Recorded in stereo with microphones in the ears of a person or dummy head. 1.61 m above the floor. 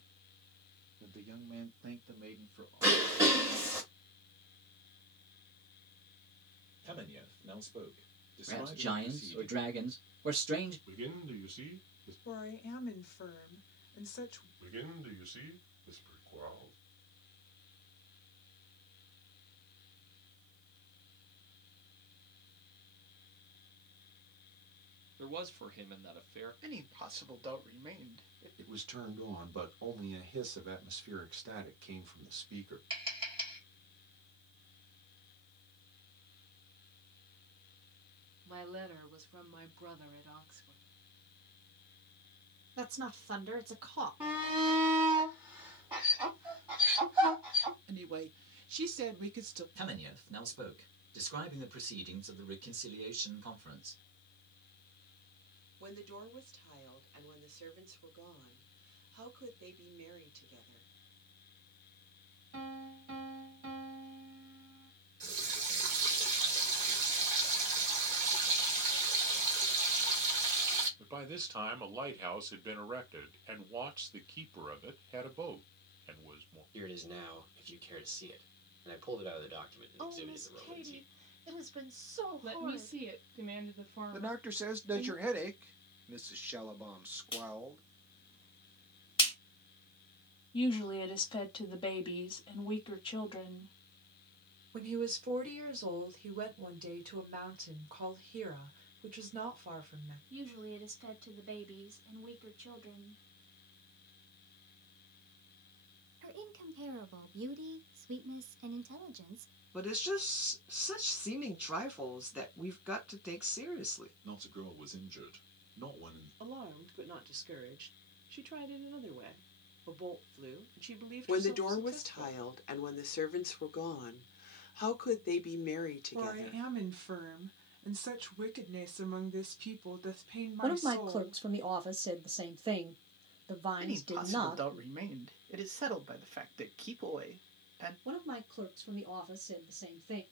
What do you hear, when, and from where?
1.0 s a man speaking: 25° right (ahead or behind), 0.5 m; by 3.8 s 85° right, 1.8 m
2.8 s throat clearing: 20° right (ahead or behind), 1.0 m
6.8 s a man speaking: 50° right (ahead or behind), 1.3 m
8.5 s a man speaking: 80° right, 1.1 m
10.9 s a man speaking: 85° right, 1.9 m
12.2 s a woman speaking: 50° left (ahead or behind), 0.7 m
14.6 s a man speaking: 85° right, 1.8 m
25.2 s a man speaking: 45° right (ahead or behind), 0.7 m
26.6 s a man speaking: 20° right (ahead or behind), 0.9 m
28.6 s a man speaking: 65° right (ahead or behind), 1.3 m
32.9 s tapping: 30° right (ahead or behind), 1.0 m
38.5 s a woman speaking: 80° right, 1.0 m
42.8 s a woman speaking: 80° right, 1.2 m
44.2 s a shout: 25° right (ahead or behind), 1.5 m
47.9 s a woman speaking: 65° right (ahead or behind), 0.9 m
49.8 s a man speaking: 85° right, 1.8 m
55.8 s a woman speaking: 75° right (ahead or behind), 1.5 m
62.5 s a piano: 75° right (ahead or behind), 1.9 m
65.2 s a running tap: 35° right (ahead or behind), 1.3 m
71.0 s a man speaking: 15° right (ahead or behind), 0.9 m
76.7 s a man speaking: 20° right (ahead or behind), 1.1 m
80.0 s a woman speaking: 40° right (ahead or behind), 0.9 m
82.4 s a woman speaking: 55° right (ahead or behind), 0.9 m
84.1 s a man speaking: 15° right (ahead or behind), 0.5 m
87.3 s a clap: 20° left (ahead or behind), 0.8 m
90.5 s a woman speaking: 20° left (ahead or behind), 0.8 m
94.7 s a woman speaking: 50° right (ahead or behind), 1.4 m
100.3 s a woman speaking: 70° right (ahead or behind), 1.6 m
106.2 s a woman speaking: 70° right (ahead or behind), 0.6 m
109.7 s a woman speaking: 5° right (ahead or behind), 1.1 m
114.2 s a man speaking: 65° right (ahead or behind), 1.5 m
116.4 s a woman speaking: 45° right (ahead or behind), 1.0 m
121.3 s a woman speaking: 40° left (ahead or behind), 0.6 m
126.1 s a woman speaking: 55° right (ahead or behind), 1.2 m
130.6 s a woman speaking: 30° right (ahead or behind), 0.6 m
133.8 s a man speaking: 45° right (ahead or behind), 0.6 m
138.1 s a woman speaking: 85° right, 1.3 m